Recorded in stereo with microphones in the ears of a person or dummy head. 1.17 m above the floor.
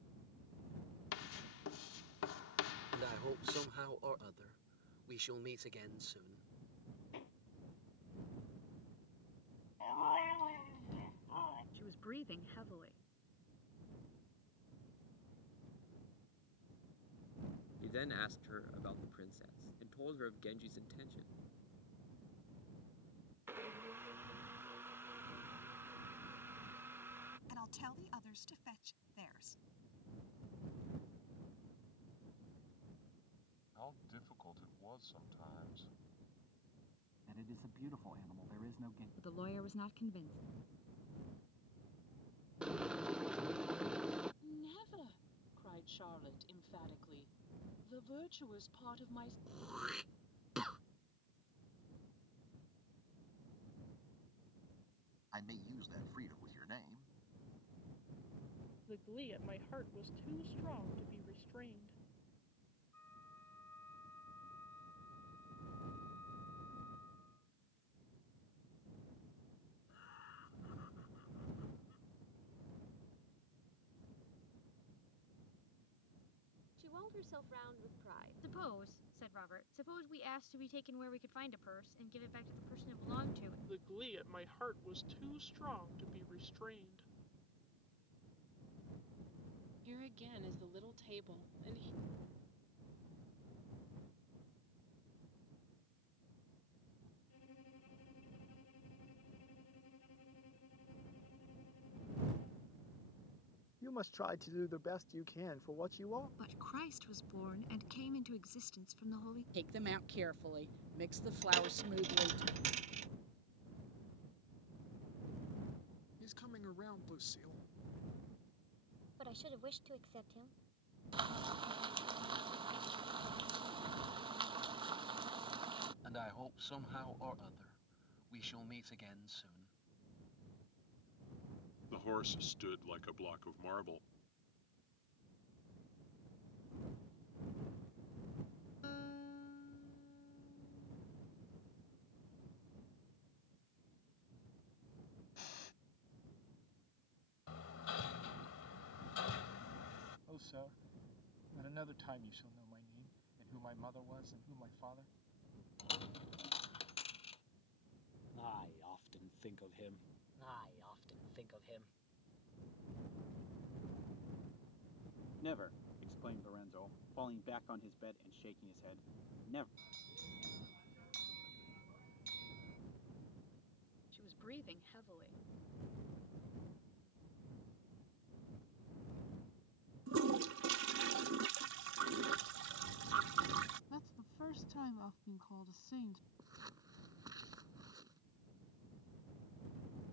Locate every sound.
1.1 s writing: 60° left (ahead or behind)
2.9 s a man speaking: 55° right (ahead or behind)
7.1 s hammering: 60° left (ahead or behind)
9.8 s a dog barking: 50° left (ahead or behind)
11.7 s a woman speaking: 10° left (ahead or behind)
17.8 s a man speaking: 70° left (ahead or behind)
23.5 s a blender: 15° right (ahead or behind)
27.5 s a woman speaking: 85° left
33.8 s a man speaking: 20° left (ahead or behind)
37.3 s a man speaking: 15° right (ahead or behind)
39.2 s a woman speaking: 30° left (ahead or behind)
42.6 s boiling: 5° right (ahead or behind)
44.4 s a woman speaking: 30° left (ahead or behind)
49.5 s throat clearing: 5° right (ahead or behind)
55.3 s a man speaking: 20° right (ahead or behind)
58.9 s a woman speaking: 5° left (ahead or behind)
62.9 s a flute: 10° left (ahead or behind)
69.9 s laughter: 60° left (ahead or behind)
76.8 s a woman speaking: 60° right (ahead or behind)
78.4 s a woman speaking: 80° left
83.7 s a woman speaking: centre (ahead or behind)
89.8 s a woman speaking: 35° right (ahead or behind)
97.3 s a violin: 75° left (ahead or behind)
103.8 s a man speaking: 15° left (ahead or behind)
106.4 s a woman speaking: 75° left (ahead or behind)
109.5 s a woman speaking: 55° right (ahead or behind)
111.4 s a dropped coin: 30° right (ahead or behind)
116.2 s a woman speaking: 55° left (ahead or behind)
119.2 s a woman speaking: 30° right (ahead or behind)
121.1 s frying: 25° right (ahead or behind)
126.0 s a man speaking: centre (ahead or behind)
131.9 s a man speaking: 80° left
138.8 s a guitar: 40° left (ahead or behind)
145.4 s breathing: 50° left (ahead or behind)
147.5 s hammering: 70° left (ahead or behind)
150.3 s a man speaking: 25° right (ahead or behind)
155.8 s a dropped coin: 30° left (ahead or behind)
158.3 s a man speaking: 30° left (ahead or behind)
160.4 s a man speaking: centre (ahead or behind)
165.4 s a man speaking: 30° left (ahead or behind)
169.8 s a bell: 40° right (ahead or behind)
174.1 s a woman speaking: 15° left (ahead or behind)
180.1 s a toilet flushing: 65° right (ahead or behind)
183.9 s a woman speaking: 85° left
186.4 s scissors: 20° right (ahead or behind)